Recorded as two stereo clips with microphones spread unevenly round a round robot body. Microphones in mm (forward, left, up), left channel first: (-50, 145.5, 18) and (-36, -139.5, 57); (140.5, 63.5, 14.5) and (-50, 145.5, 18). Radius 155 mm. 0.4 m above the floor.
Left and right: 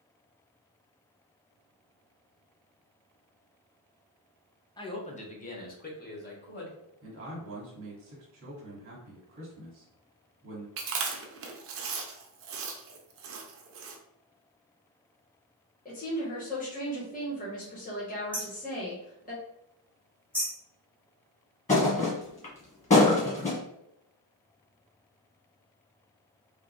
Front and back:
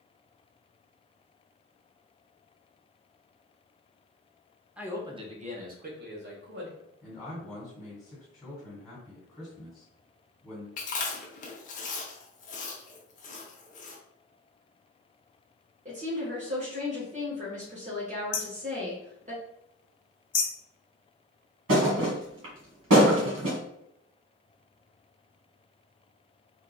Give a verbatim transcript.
I opened it again as quickly as I could. And I once made six children happy at Christmas when... It seemed to her so strange a thing for Miss Priscilla Gower to say that...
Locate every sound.
4.8 s a man speaking: 80° left, 0.8 m; by 6.8 s 140° left, 1.6 m
7.0 s a man speaking: 105° right, 1.7 m
10.8 s chewing: 55° right, 0.6 m
15.8 s a woman speaking: 125° left, 1.4 m
18.3 s hammering: 5° left, 1.2 m
21.7 s a thud: 160° left, 1.8 m